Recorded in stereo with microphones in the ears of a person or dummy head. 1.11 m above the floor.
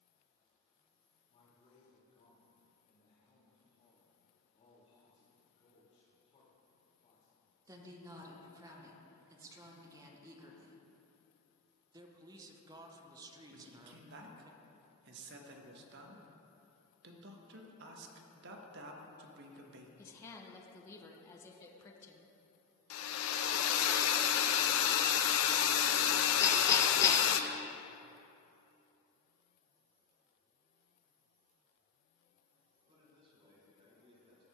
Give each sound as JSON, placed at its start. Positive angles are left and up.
{"t": 1.3, "sound": "a man speaking", "side_deg": 30, "distance_m": 1.9}
{"t": 7.7, "sound": "a woman speaking", "side_deg": -15, "distance_m": 0.8}
{"t": 11.9, "sound": "a man speaking", "side_deg": -20, "distance_m": 0.6}
{"t": 13.5, "sound": "a man speaking", "side_deg": -60, "distance_m": 0.9}
{"t": 20.0, "sound": "a woman speaking", "side_deg": 10, "distance_m": 0.7}
{"t": 22.9, "sound": "a hair dryer", "side_deg": 80, "distance_m": 0.5}
{"t": 26.4, "sound": "hammering", "side_deg": 20, "distance_m": 0.6}
{"t": 32.9, "sound": "a man speaking", "side_deg": -25, "distance_m": 2.0}